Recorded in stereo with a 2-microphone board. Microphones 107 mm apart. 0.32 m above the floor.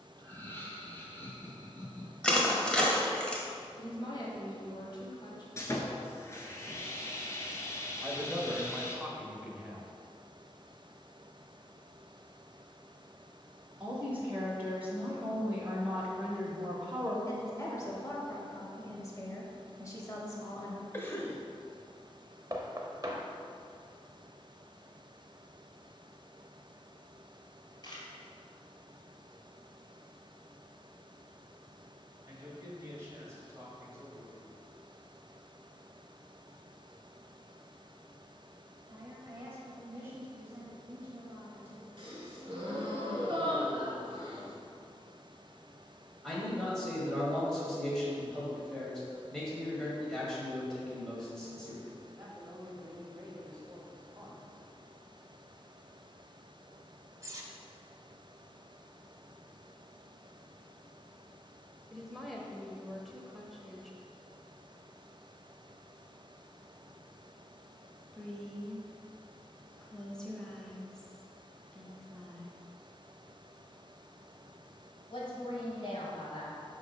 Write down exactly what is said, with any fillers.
In my opinion, you are too much of a boss. I have another in my pocket you can have. All these characters not only are not rendered more powerful. And his manners look far from cocky in his manner when she saw the small envelope. And you'll give me a chance to talk things over with you. Sire, I ask for permission to present the regional opportunity. I need not say that our long association in public affairs makes me regret the action you have taken most sincerely. That would only bring greater discord to the party. It is my opinion you are too conscientious. Breathe, close your eyes, and fly. What's bringing you down, Father?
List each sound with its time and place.
0.2 s laughter: 20° left (ahead or behind), 1.5 m
2.2 s crushing: 10° left (ahead or behind), 0.9 m
3.8 s a woman speaking: 45° left (ahead or behind), 1.8 m
5.6 s sawing: 30° left (ahead or behind), 0.8 m
8.0 s a man speaking: 15° right (ahead or behind), 0.9 m
13.8 s a woman speaking: 15° right (ahead or behind), 1.0 m
17.3 s a woman speaking: 30° left (ahead or behind), 1.1 m
20.9 s a cough: 20° left (ahead or behind), 0.9 m
22.5 s knocking: 35° right (ahead or behind), 0.6 m
27.8 s a camera shutter: 40° left (ahead or behind), 1.9 m
32.2 s a man speaking: 25° right (ahead or behind), 1.6 m
38.9 s a woman speaking: 20° right (ahead or behind), 1.3 m
42.0 s a gasp: 50° right (ahead or behind), 1.4 m
46.2 s a man speaking: 5° left (ahead or behind), 1.9 m
52.1 s a man speaking: 30° right (ahead or behind), 1.4 m
57.2 s cutlery clinking: 35° right (ahead or behind), 0.8 m
61.9 s a woman speaking: centre (ahead or behind), 0.9 m
68.1 s a woman speaking: 5° left (ahead or behind), 1.0 m
75.1 s a woman speaking: 60° left (ahead or behind), 2 m